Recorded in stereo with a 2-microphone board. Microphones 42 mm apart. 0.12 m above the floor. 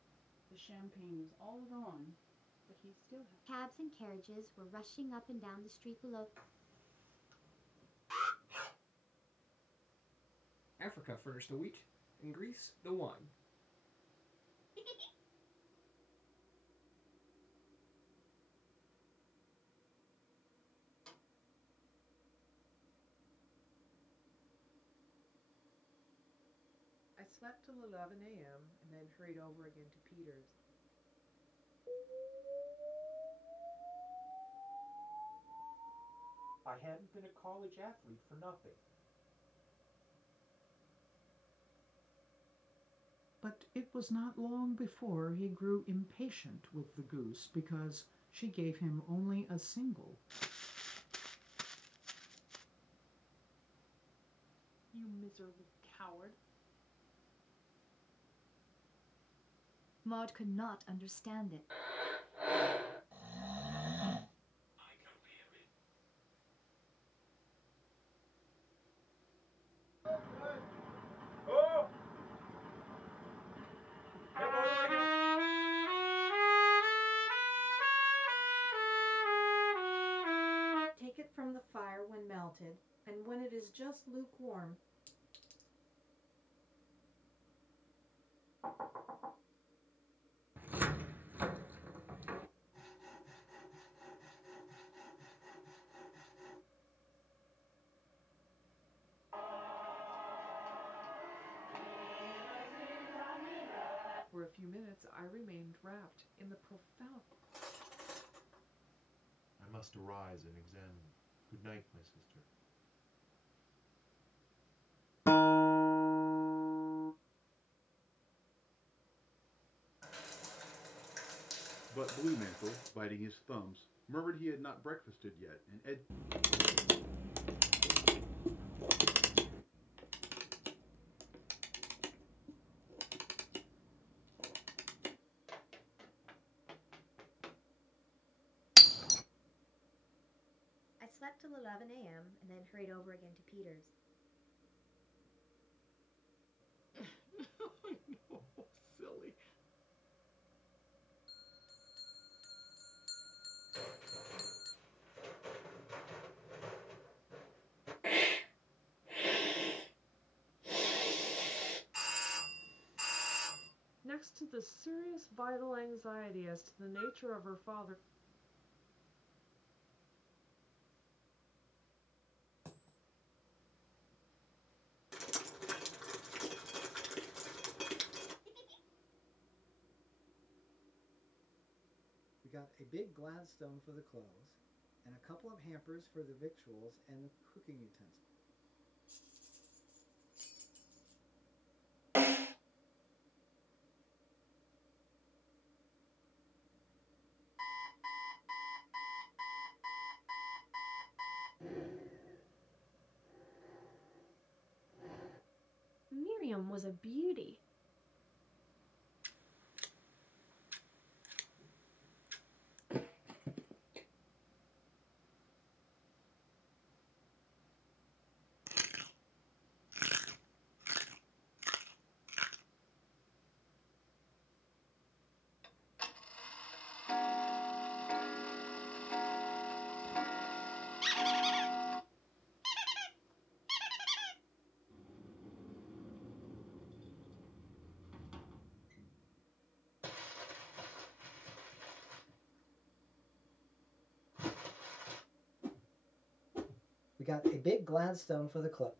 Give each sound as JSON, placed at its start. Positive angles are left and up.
{"t": 0.5, "sound": "a woman speaking", "side_deg": -5, "distance_m": 3.5}
{"t": 3.5, "sound": "a woman speaking", "side_deg": 20, "distance_m": 1.1}
{"t": 6.4, "sound": "writing", "side_deg": -50, "distance_m": 2.0}
{"t": 8.1, "sound": "an alarm", "side_deg": 0, "distance_m": 5.5}
{"t": 10.8, "sound": "a man speaking", "side_deg": 60, "distance_m": 2.0}
{"t": 14.8, "sound": "a giggle", "side_deg": 30, "distance_m": 1.8}
{"t": 21.1, "sound": "a snare drum", "side_deg": 15, "distance_m": 3.5}
{"t": 27.2, "sound": "a woman speaking", "side_deg": -20, "distance_m": 1.6}
{"t": 31.9, "sound": "an explosion", "side_deg": -75, "distance_m": 3.0}
{"t": 36.6, "sound": "a man speaking", "side_deg": -50, "distance_m": 5.0}
{"t": 43.4, "sound": "a woman speaking", "side_deg": -25, "distance_m": 1.1}
{"t": 50.3, "sound": "crumpling", "side_deg": 10, "distance_m": 0.7}
{"t": 54.9, "sound": "a woman speaking", "side_deg": 30, "distance_m": 1.5}
{"t": 60.0, "sound": "a woman speaking", "side_deg": 25, "distance_m": 1.2}
{"t": 61.7, "sound": "breathing", "side_deg": -25, "distance_m": 2.0}
{"t": 63.1, "sound": "snoring", "side_deg": -45, "distance_m": 1.3}
{"t": 64.8, "sound": "whispering", "side_deg": -45, "distance_m": 4.0}
{"t": 70.0, "sound": "a shout", "side_deg": -30, "distance_m": 1.4}
{"t": 74.3, "sound": "a trumpet", "side_deg": -65, "distance_m": 4.5}
{"t": 81.0, "sound": "a woman speaking", "side_deg": -40, "distance_m": 2.0}
{"t": 85.1, "sound": "a clink", "side_deg": 35, "distance_m": 2.5}
{"t": 88.6, "sound": "knocking", "side_deg": -30, "distance_m": 3.5}
{"t": 90.6, "sound": "a cupboard door", "side_deg": -45, "distance_m": 0.6}
{"t": 92.7, "sound": "sawing", "side_deg": -5, "distance_m": 5.5}
{"t": 99.3, "sound": "singing", "side_deg": -85, "distance_m": 3.0}
{"t": 104.3, "sound": "a woman speaking", "side_deg": -30, "distance_m": 1.5}
{"t": 107.3, "sound": "cutlery clinking", "side_deg": -5, "distance_m": 5.0}
{"t": 109.6, "sound": "a man speaking", "side_deg": -25, "distance_m": 3.0}
{"t": 115.3, "sound": "a guitar", "side_deg": 70, "distance_m": 0.8}
{"t": 120.0, "sound": "dripping", "side_deg": 0, "distance_m": 5.5}
{"t": 121.9, "sound": "a man speaking", "side_deg": 35, "distance_m": 1.5}
{"t": 126.1, "sound": "a camera shutter", "side_deg": -55, "distance_m": 0.8}
{"t": 129.7, "sound": "a camera shutter", "side_deg": -55, "distance_m": 1.0}
{"t": 135.5, "sound": "running footsteps", "side_deg": 5, "distance_m": 4.5}
{"t": 138.8, "sound": "breaking glass", "side_deg": 0, "distance_m": 0.6}
{"t": 141.0, "sound": "a woman speaking", "side_deg": 20, "distance_m": 1.4}
{"t": 146.9, "sound": "a giggle", "side_deg": 20, "distance_m": 1.9}
{"t": 151.3, "sound": "a bell", "side_deg": -5, "distance_m": 1.3}
{"t": 153.7, "sound": "a rattle", "side_deg": 0, "distance_m": 5.5}
{"t": 158.0, "sound": "a hiss", "side_deg": 15, "distance_m": 3.0}
{"t": 161.9, "sound": "a doorbell", "side_deg": -15, "distance_m": 2.5}
{"t": 164.0, "sound": "a woman speaking", "side_deg": -20, "distance_m": 1.1}
{"t": 166.9, "sound": "a flute", "side_deg": 0, "distance_m": 5.0}
{"t": 172.7, "sound": "a dropped coin", "side_deg": -75, "distance_m": 2.5}
{"t": 175.1, "sound": "dripping", "side_deg": -10, "distance_m": 4.0}
{"t": 178.4, "sound": "a giggle", "side_deg": 0, "distance_m": 5.5}
{"t": 182.4, "sound": "a man speaking", "side_deg": 0, "distance_m": 1.4}
{"t": 189.1, "sound": "keys jangling", "side_deg": -35, "distance_m": 3.0}
{"t": 192.2, "sound": "a snare drum", "side_deg": -65, "distance_m": 0.7}
{"t": 197.6, "sound": "an alarm clock", "side_deg": 0, "distance_m": 3.5}
{"t": 201.6, "sound": "breathing", "side_deg": -5, "distance_m": 1.5}
{"t": 206.1, "sound": "a woman speaking", "side_deg": -20, "distance_m": 1.1}
{"t": 209.2, "sound": "scissors", "side_deg": -50, "distance_m": 0.6}
{"t": 212.9, "sound": "a thud", "side_deg": -35, "distance_m": 0.7}
{"t": 218.7, "sound": "chewing", "side_deg": -65, "distance_m": 0.5}
{"t": 225.6, "sound": "ticking", "side_deg": 30, "distance_m": 0.7}
{"t": 231.0, "sound": "a squeak", "side_deg": 0, "distance_m": 1.0}
{"t": 234.9, "sound": "a sliding door", "side_deg": -20, "distance_m": 2.0}
{"t": 240.0, "sound": "crumpling", "side_deg": -55, "distance_m": 5.0}
{"t": 244.4, "sound": "a whoosh", "side_deg": -50, "distance_m": 3.5}
{"t": 247.2, "sound": "a man speaking", "side_deg": -15, "distance_m": 4.0}